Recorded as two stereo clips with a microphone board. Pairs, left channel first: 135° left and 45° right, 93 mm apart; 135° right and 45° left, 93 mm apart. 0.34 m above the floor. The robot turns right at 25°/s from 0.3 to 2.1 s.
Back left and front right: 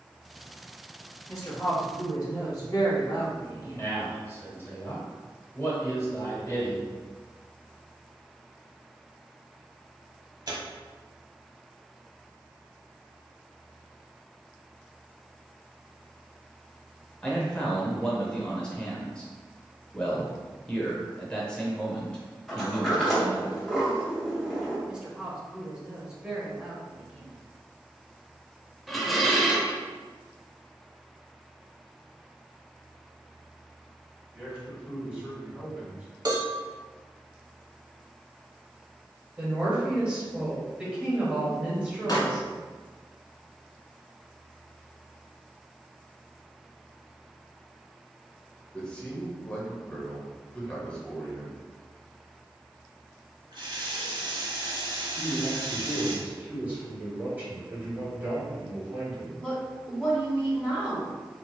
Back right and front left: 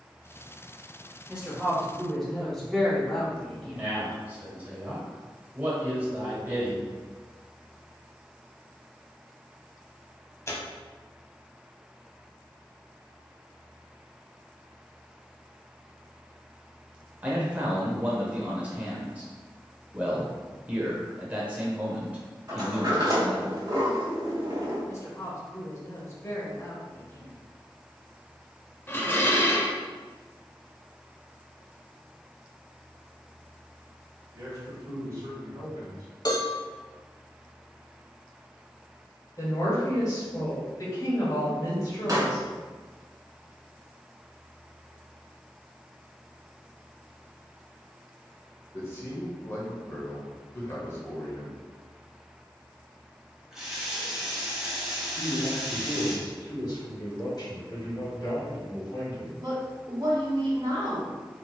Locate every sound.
1.3 s a woman speaking: 120° left, 1.2 m; by 3.9 s 140° left, 1.2 m
3.8 s a man speaking: 100° left, 1.6 m
10.5 s tearing paper: 80° right, 0.8 m
17.2 s a man speaking: 80° left, 0.9 m
22.5 s a sliding door: 50° left, 1.8 m
24.9 s a woman speaking: 115° right, 1.0 m
28.9 s dishes clattering: 135° right, 0.6 m
34.3 s a man speaking: 25° left, 1.7 m
36.2 s a cowbell: 90° right, 0.6 m
39.4 s a woman speaking: 120° right, 1.5 m
42.1 s a pop: 95° left, 1.0 m
48.7 s a man speaking: 160° right, 1.1 m
53.5 s a running tap: 40° right, 0.9 m
55.2 s a man speaking: 110° right, 1.7 m
59.4 s a woman speaking: 60° left, 1.4 m